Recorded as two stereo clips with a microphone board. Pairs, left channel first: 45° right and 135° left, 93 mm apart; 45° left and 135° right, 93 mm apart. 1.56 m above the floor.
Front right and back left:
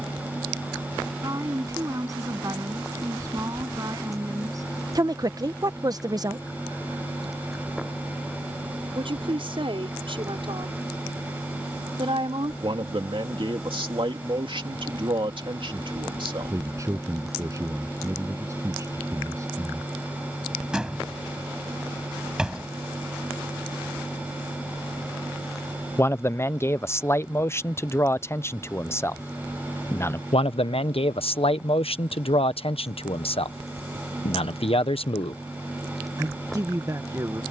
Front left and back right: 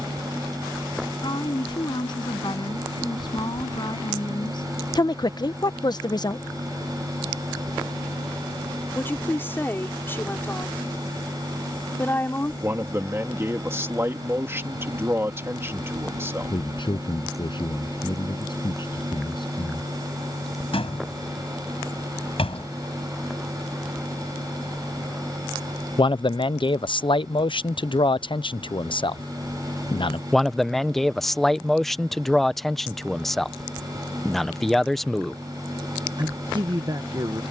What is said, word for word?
Frying two ounces of butter, two small dry onions. Tell me quickly, what was the result? Would you please say, she went on, that I am on? One of the men gave a slight motion to draw attention to himself. Lady Chilton, before she went, made a little speech to Phineas Skinner. One of the men gave a slight motion to draw attention to himself. None of one of the men gave a slight motion to draw attention to himself. None of the others moved. I'll give you back your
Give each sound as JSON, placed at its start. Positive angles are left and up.
{"t": 1.2, "sound": "a woman speaking", "azimuth_deg": 85}
{"t": 5.0, "sound": "a woman speaking", "azimuth_deg": 90}
{"t": 8.9, "sound": "a woman speaking", "azimuth_deg": 110}
{"t": 12.6, "sound": "a man speaking", "azimuth_deg": 160}
{"t": 16.5, "sound": "a man speaking", "azimuth_deg": 80}
{"t": 20.7, "sound": "a door slam", "azimuth_deg": 55}
{"t": 26.0, "sound": "a man speaking", "azimuth_deg": 20}
{"t": 30.3, "sound": "a man speaking", "azimuth_deg": -40}
{"t": 36.2, "sound": "a man speaking", "azimuth_deg": -175}